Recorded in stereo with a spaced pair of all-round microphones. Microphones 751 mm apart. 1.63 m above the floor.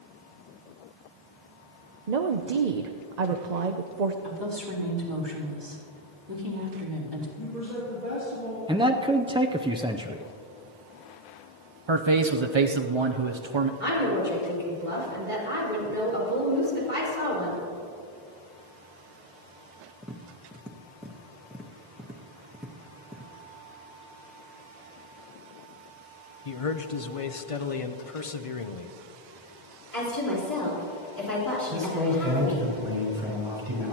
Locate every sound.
2.1 s a woman speaking: 65° right (ahead or behind), 0.7 m
4.2 s a woman speaking: 35° right (ahead or behind), 3.5 m
7.4 s a woman speaking: 50° left (ahead or behind), 3 m
8.7 s a man speaking: 10° right (ahead or behind), 0.5 m
11.9 s a man speaking: 40° right (ahead or behind), 0.6 m
13.8 s a woman speaking: 85° left, 5 m
20.0 s tapping: centre (ahead or behind), 1.1 m
26.4 s a man speaking: 50° left (ahead or behind), 0.8 m
29.9 s a woman speaking: 30° left (ahead or behind), 4 m
31.7 s a man speaking: 45° right (ahead or behind), 5 m